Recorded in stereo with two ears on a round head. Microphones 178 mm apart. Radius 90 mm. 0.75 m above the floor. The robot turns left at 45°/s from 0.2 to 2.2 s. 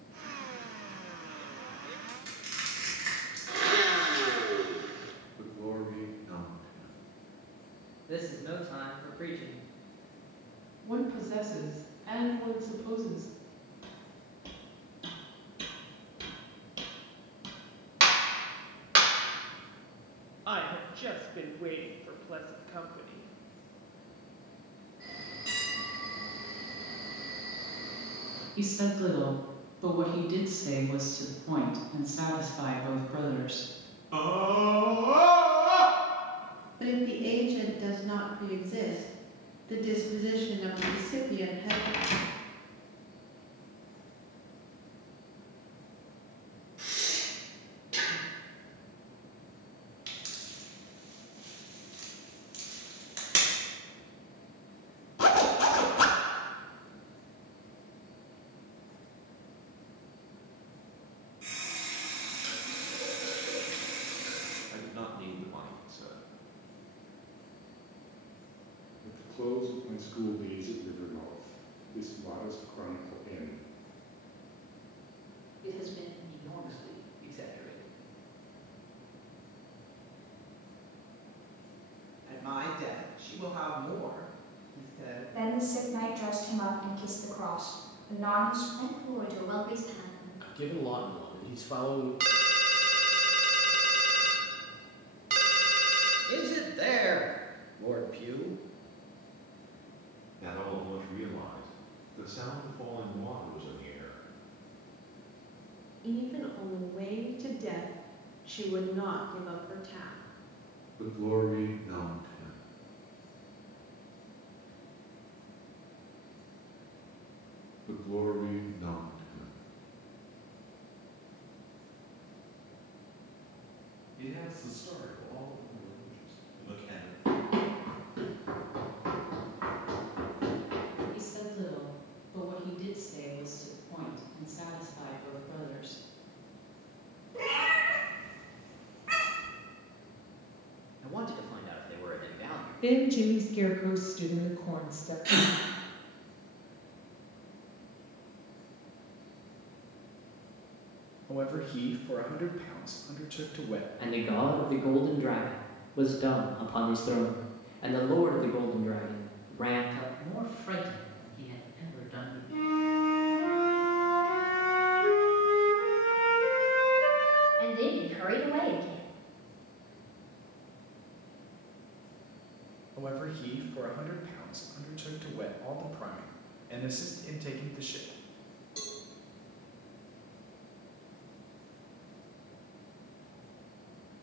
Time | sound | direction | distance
2.1 | crushing | 65° right (ahead or behind) | 1.6 m
3.5 | a blender | 60° right (ahead or behind) | 0.6 m
5.4 | a man speaking | 60° right (ahead or behind) | 1.3 m
8.1 | a man speaking | 10° right (ahead or behind) | 0.8 m
10.8 | a woman speaking | 20° right (ahead or behind) | 1.4 m
13.8 | footsteps | 10° right (ahead or behind) | 1.2 m
18.0 | a clap | 65° right (ahead or behind) | 1.4 m
20.5 | a woman speaking | 25° right (ahead or behind) | 0.5 m
25.0 | a bell | 15° right (ahead or behind) | 1.5 m
28.6 | a woman speaking | 70° right (ahead or behind) | 1.3 m
34.1 | a scream | 45° right (ahead or behind) | 1.3 m
36.8 | a woman speaking | 25° right (ahead or behind) | 1.2 m
40.8 | a cupboard door | 35° left (ahead or behind) | 0.5 m
46.8 | breathing | 35° right (ahead or behind) | 1.0 m
50.1 | a pop | 20° right (ahead or behind) | 1.5 m
55.2 | a zipper | 85° left | 0.6 m
61.4 | a running tap | 75° right (ahead or behind) | 1.5 m
64.7 | a man speaking | 35° right (ahead or behind) | 0.8 m
69.0 | a man speaking | 15° left (ahead or behind) | 0.7 m
75.6 | a man speaking | 55° right (ahead or behind) | 2 m
82.3 | a woman speaking | 45° right (ahead or behind) | 2.0 m
85.3 | a woman speaking | 20° right (ahead or behind) | 1.9 m
88.8 | a woman speaking | 65° right (ahead or behind) | 1.6 m
90.4 | a man speaking | 20° left (ahead or behind) | 0.5 m
92.2 | a ringtone | 35° right (ahead or behind) | 0.5 m
96.3 | a man speaking | 55° right (ahead or behind) | 0.7 m
100.4 | a man speaking | 40° right (ahead or behind) | 0.9 m
106.0 | a woman speaking | 5° left (ahead or behind) | 0.9 m
111.0 | a man speaking | 50° right (ahead or behind) | 1.8 m
117.9 | a man speaking | 30° left (ahead or behind) | 0.7 m
124.2 | a man speaking | 55° right (ahead or behind) | 2 m
127.2 | running footsteps | 35° right (ahead or behind) | 1.0 m
131.1 | a woman speaking | 30° left (ahead or behind) | 1.1 m
137.3 | a cat meowing | 25° right (ahead or behind) | 1.7 m
141.0 | a man speaking | 20° right (ahead or behind) | 0.7 m
142.8 | a woman speaking | 30° left (ahead or behind) | 0.6 m
145.2 | a gasp | 50° right (ahead or behind) | 0.8 m
151.3 | a man speaking | 5° left (ahead or behind) | 0.5 m
154.0 | a man speaking | 25° left (ahead or behind) | 0.6 m
159.9 | a man speaking | 5° left (ahead or behind) | 1.4 m
162.5 | a flute | 35° left (ahead or behind) | 1.2 m
167.6 | a woman speaking | 20° right (ahead or behind) | 1.1 m
173.0 | a man speaking | 10° right (ahead or behind) | 0.8 m
178.8 | a cowbell | 5° left (ahead or behind) | 0.7 m